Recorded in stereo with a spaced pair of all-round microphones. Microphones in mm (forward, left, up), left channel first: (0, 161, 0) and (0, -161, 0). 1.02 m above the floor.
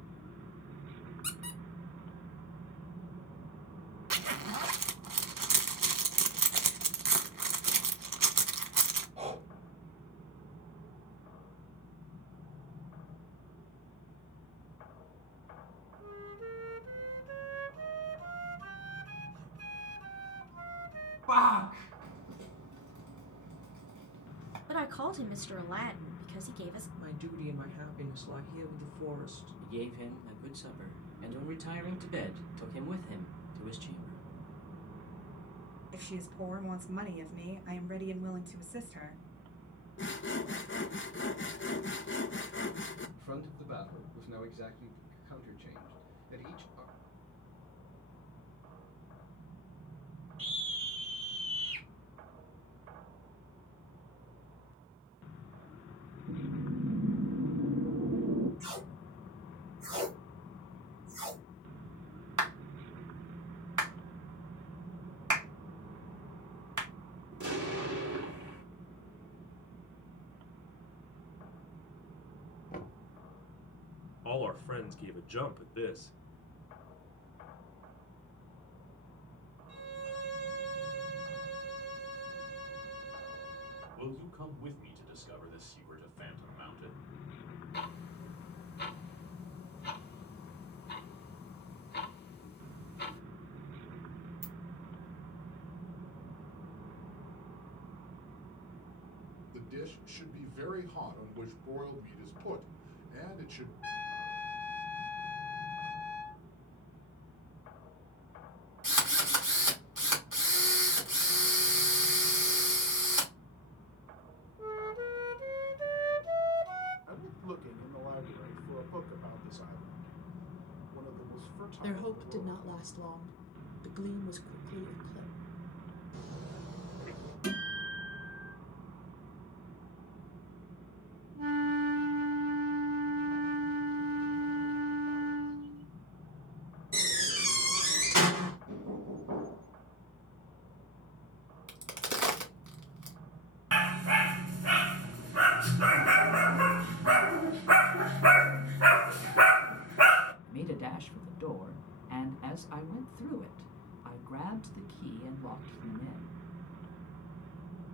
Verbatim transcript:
Fuck! But I called him Mister Aladdin because he gave us... My duty and my happiness lie here with the forest. He gave him a good supper, and on retiring to bed, took him with him to his chamber. If she is poor and wants money of me, I am ready and willing to assist her. The front of the battle was now exactly counterchanged. At each... All our friends gave a jump at this. Will you come with me to discover the secret of Phantom Mountain? The dish should be very hot on which broiled meat is put, and it should... Their hope did not last long. The gleam was quickly eclipsed. As I went through it, I grabbed the key and locked them in.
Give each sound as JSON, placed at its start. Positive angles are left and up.
{"t": 1.2, "sound": "a squeak", "side_deg": 50, "distance_m": 1.0}
{"t": 4.1, "sound": "a zipper", "side_deg": -75, "distance_m": 0.5}
{"t": 9.2, "sound": "breathing", "side_deg": -20, "distance_m": 0.6}
{"t": 16.0, "sound": "a flute", "side_deg": -50, "distance_m": 0.6}
{"t": 21.3, "sound": "a shout", "side_deg": -60, "distance_m": 0.6}
{"t": 24.7, "sound": "a woman speaking", "side_deg": -60, "distance_m": 0.8}
{"t": 27.0, "sound": "a woman speaking", "side_deg": -65, "distance_m": 1.3}
{"t": 29.6, "sound": "a man speaking", "side_deg": -70, "distance_m": 2.0}
{"t": 35.9, "sound": "a woman speaking", "side_deg": -35, "distance_m": 1.3}
{"t": 40.0, "sound": "sawing", "side_deg": 35, "distance_m": 0.6}
{"t": 43.2, "sound": "a man speaking", "side_deg": -70, "distance_m": 1.4}
{"t": 50.4, "sound": "a scream", "side_deg": -85, "distance_m": 3.0}
{"t": 56.3, "sound": "a whoosh", "side_deg": -50, "distance_m": 1.8}
{"t": 58.6, "sound": "tape being pulled", "side_deg": -75, "distance_m": 3.0}
{"t": 62.4, "sound": "a clap", "side_deg": -60, "distance_m": 1.5}
{"t": 67.3, "sound": "an explosion", "side_deg": -60, "distance_m": 3.0}
{"t": 72.7, "sound": "knocking", "side_deg": 25, "distance_m": 1.0}
{"t": 74.2, "sound": "a man speaking", "side_deg": 45, "distance_m": 0.8}
{"t": 79.7, "sound": "a violin", "side_deg": -65, "distance_m": 1.8}
{"t": 84.0, "sound": "a man speaking", "side_deg": -75, "distance_m": 3.0}
{"t": 87.7, "sound": "ticking", "side_deg": 30, "distance_m": 0.9}
{"t": 94.4, "sound": "a ringtone", "side_deg": -80, "distance_m": 2.5}
{"t": 99.5, "sound": "a man speaking", "side_deg": -45, "distance_m": 2.5}
{"t": 103.8, "sound": "a trumpet", "side_deg": 5, "distance_m": 0.9}
{"t": 108.8, "sound": "a drill", "side_deg": -75, "distance_m": 2.5}
{"t": 114.6, "sound": "a flute", "side_deg": -15, "distance_m": 0.6}
{"t": 117.1, "sound": "a man speaking", "side_deg": -75, "distance_m": 2.0}
{"t": 121.8, "sound": "a woman speaking", "side_deg": 40, "distance_m": 0.9}
{"t": 126.1, "sound": "footsteps", "side_deg": -35, "distance_m": 2.5}
{"t": 127.4, "sound": "a guitar", "side_deg": -65, "distance_m": 2.5}
{"t": 131.3, "sound": "a flute", "side_deg": -30, "distance_m": 1.8}
{"t": 136.9, "sound": "a door slam", "side_deg": -75, "distance_m": 1.9}
{"t": 138.7, "sound": "knocking", "side_deg": -65, "distance_m": 0.8}
{"t": 141.7, "sound": "a crack", "side_deg": -70, "distance_m": 1.7}
{"t": 143.7, "sound": "a dog barking", "side_deg": -45, "distance_m": 0.8}
{"t": 150.5, "sound": "a man speaking", "side_deg": 55, "distance_m": 1.2}